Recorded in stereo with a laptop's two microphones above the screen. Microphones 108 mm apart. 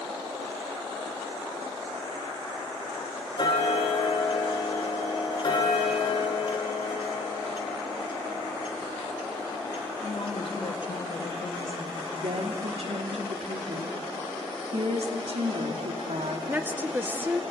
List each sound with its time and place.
3.4 s ticking: 45° left (ahead or behind), 2.5 m
10.0 s a woman speaking: 60° left (ahead or behind), 2 m
12.2 s a woman speaking: 70° right (ahead or behind), 2.5 m
16.5 s a woman speaking: 15° right (ahead or behind), 0.8 m